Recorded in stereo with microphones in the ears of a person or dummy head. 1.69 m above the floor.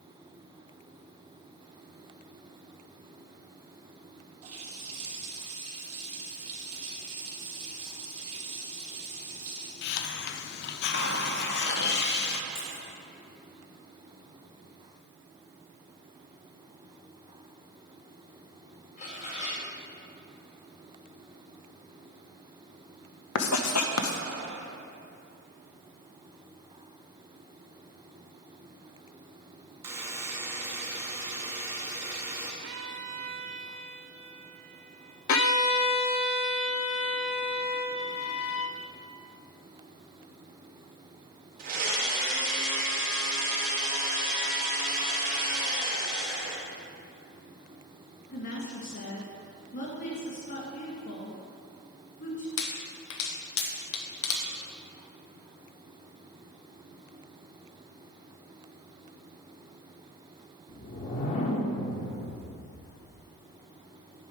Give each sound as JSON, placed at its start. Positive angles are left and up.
{"t": 4.4, "sound": "a running tap", "side_deg": -40, "distance_m": 1.6}
{"t": 9.8, "sound": "a hiss", "side_deg": 55, "distance_m": 0.6}
{"t": 12.5, "sound": "keys jangling", "side_deg": 45, "distance_m": 1.3}
{"t": 19.0, "sound": "dishes clattering", "side_deg": 40, "distance_m": 3.5}
{"t": 23.4, "sound": "writing", "side_deg": 85, "distance_m": 0.7}
{"t": 29.8, "sound": "a buzzer", "side_deg": -15, "distance_m": 1.4}
{"t": 32.6, "sound": "a violin", "side_deg": -60, "distance_m": 0.9}
{"t": 35.3, "sound": "a violin", "side_deg": 75, "distance_m": 0.6}
{"t": 41.6, "sound": "a blender", "side_deg": -50, "distance_m": 2.5}
{"t": 48.3, "sound": "a woman speaking", "side_deg": 50, "distance_m": 2.5}
{"t": 52.6, "sound": "a pop", "side_deg": 65, "distance_m": 1.0}
{"t": 60.7, "sound": "a whoosh", "side_deg": 35, "distance_m": 1.0}